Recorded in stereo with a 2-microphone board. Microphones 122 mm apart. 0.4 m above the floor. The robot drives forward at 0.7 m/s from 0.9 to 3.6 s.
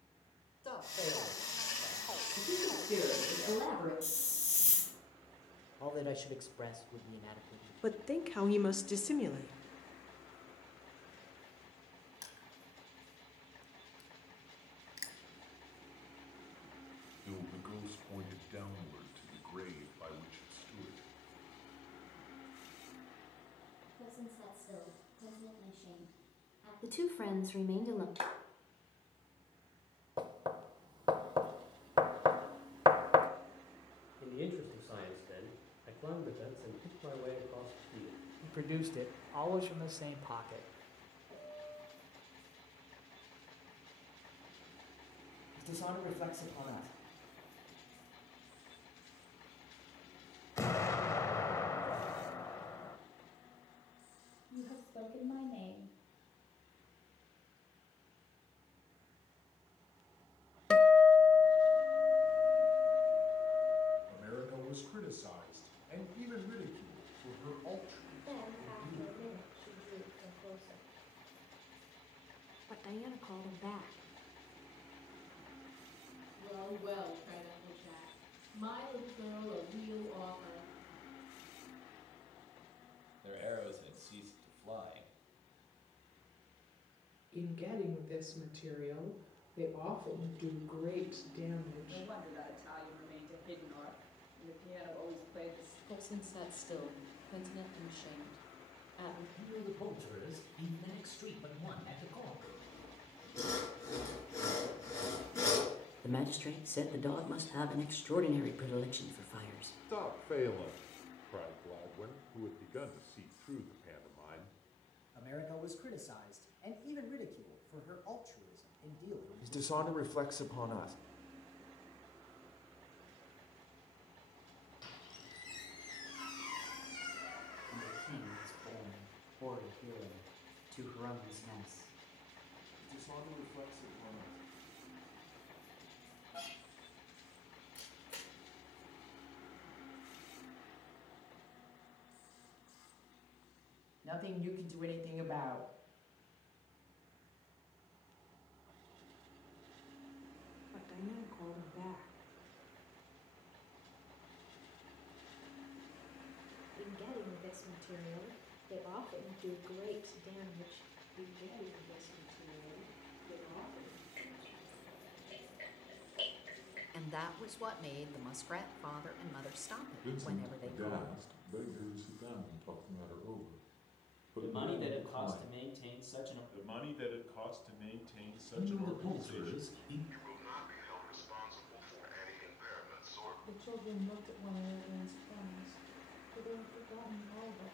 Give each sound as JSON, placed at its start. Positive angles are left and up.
{"t": 0.6, "sound": "a man speaking", "side_deg": 45, "distance_m": 1.5}
{"t": 2.4, "sound": "a woman speaking", "side_deg": 0, "distance_m": 4.5}
{"t": 4.0, "sound": "a hiss", "side_deg": 70, "distance_m": 2.5}
{"t": 5.8, "sound": "a man speaking", "side_deg": 35, "distance_m": 1.1}
{"t": 7.8, "sound": "a woman speaking", "side_deg": 5, "distance_m": 0.8}
{"t": 12.2, "sound": "crushing", "side_deg": -30, "distance_m": 1.6}
{"t": 17.2, "sound": "a man speaking", "side_deg": -15, "distance_m": 1.8}
{"t": 24.0, "sound": "a woman speaking", "side_deg": 10, "distance_m": 4.5}
{"t": 26.8, "sound": "a woman speaking", "side_deg": 20, "distance_m": 1.4}
{"t": 28.1, "sound": "a clap", "side_deg": -55, "distance_m": 2.0}
{"t": 30.2, "sound": "knocking", "side_deg": -40, "distance_m": 0.7}
{"t": 34.2, "sound": "a man speaking", "side_deg": -20, "distance_m": 1.8}
{"t": 38.4, "sound": "a man speaking", "side_deg": -35, "distance_m": 1.0}
{"t": 41.3, "sound": "a piano", "side_deg": 30, "distance_m": 4.5}
{"t": 45.6, "sound": "a man speaking", "side_deg": 65, "distance_m": 2.5}
{"t": 50.6, "sound": "an explosion", "side_deg": 25, "distance_m": 0.7}
{"t": 54.5, "sound": "a woman speaking", "side_deg": 60, "distance_m": 2.0}
{"t": 60.7, "sound": "a guitar", "side_deg": 5, "distance_m": 0.9}
{"t": 64.1, "sound": "a man speaking", "side_deg": -15, "distance_m": 2.5}
{"t": 68.3, "sound": "a woman speaking", "side_deg": -10, "distance_m": 1.7}
{"t": 72.7, "sound": "a woman speaking", "side_deg": 10, "distance_m": 1.0}
{"t": 76.4, "sound": "a woman speaking", "side_deg": -20, "distance_m": 5.5}
{"t": 83.2, "sound": "a man speaking", "side_deg": -60, "distance_m": 1.9}
{"t": 87.3, "sound": "a woman speaking", "side_deg": -15, "distance_m": 6.5}
{"t": 91.9, "sound": "a woman speaking", "side_deg": -5, "distance_m": 6.0}
{"t": 95.9, "sound": "a woman speaking", "side_deg": 40, "distance_m": 2.0}
{"t": 99.4, "sound": "a man speaking", "side_deg": 35, "distance_m": 2.5}
{"t": 102.4, "sound": "sawing", "side_deg": 25, "distance_m": 4.0}
{"t": 106.0, "sound": "a man speaking", "side_deg": 20, "distance_m": 1.5}
{"t": 109.9, "sound": "a man speaking", "side_deg": 15, "distance_m": 0.9}
{"t": 115.2, "sound": "a man speaking", "side_deg": 25, "distance_m": 2.0}
{"t": 119.4, "sound": "a man speaking", "side_deg": 35, "distance_m": 1.0}
{"t": 124.8, "sound": "a squeak", "side_deg": 35, "distance_m": 4.5}
{"t": 127.7, "sound": "a man speaking", "side_deg": 5, "distance_m": 3.0}
{"t": 132.8, "sound": "a man speaking", "side_deg": 60, "distance_m": 3.0}
{"t": 136.3, "sound": "a guitar", "side_deg": 20, "distance_m": 6.0}
{"t": 137.8, "sound": "a camera shutter", "side_deg": 15, "distance_m": 7.5}
{"t": 144.0, "sound": "a woman speaking", "side_deg": -20, "distance_m": 2.5}
{"t": 150.7, "sound": "a woman speaking", "side_deg": 5, "distance_m": 1.3}
{"t": 156.8, "sound": "a woman speaking", "side_deg": -15, "distance_m": 1.4}
{"t": 161.1, "sound": "a woman speaking", "side_deg": 70, "distance_m": 3.5}
{"t": 164.2, "sound": "dripping", "side_deg": -10, "distance_m": 6.0}
{"t": 166.9, "sound": "a woman speaking", "side_deg": 0, "distance_m": 1.1}
{"t": 170.0, "sound": "a man speaking", "side_deg": -40, "distance_m": 1.5}
{"t": 174.4, "sound": "a man speaking", "side_deg": 55, "distance_m": 3.0}
{"t": 176.5, "sound": "a man speaking", "side_deg": 5, "distance_m": 2.5}
{"t": 178.5, "sound": "a man speaking", "side_deg": -30, "distance_m": 4.5}
{"t": 180.1, "sound": "a man speaking", "side_deg": -15, "distance_m": 1.4}
{"t": 183.4, "sound": "a woman speaking", "side_deg": 50, "distance_m": 1.2}